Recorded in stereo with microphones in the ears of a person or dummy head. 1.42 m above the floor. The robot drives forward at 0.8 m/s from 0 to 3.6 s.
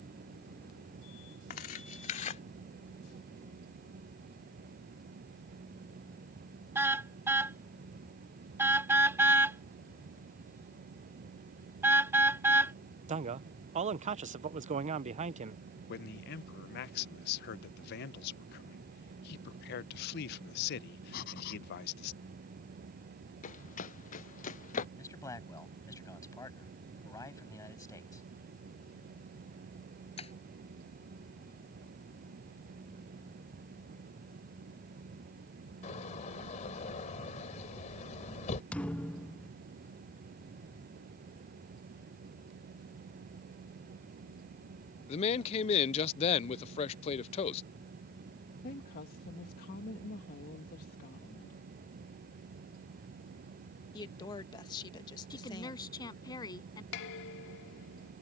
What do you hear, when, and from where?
1.5 s tearing paper: 45° left (ahead or behind); by 2.4 s 35° left (ahead or behind)
6.8 s a car horn: 15° right (ahead or behind)
13.1 s a man speaking: 35° right (ahead or behind)
15.9 s a man speaking: 55° left (ahead or behind)
21.1 s breathing: 55° left (ahead or behind)
23.4 s running footsteps: 40° left (ahead or behind); by 24.9 s 45° left (ahead or behind)
24.9 s a man speaking: 20° left (ahead or behind)
30.2 s breaking glass: 30° left (ahead or behind)
35.8 s a door slam: 40° left (ahead or behind)
38.7 s a thud: 10° left (ahead or behind)
45.1 s a man speaking: 35° left (ahead or behind)
48.6 s a woman speaking: 45° left (ahead or behind)
53.9 s a woman speaking: 25° left (ahead or behind)
55.3 s a woman speaking: 25° left (ahead or behind)
56.9 s dishes clattering: 70° left (ahead or behind)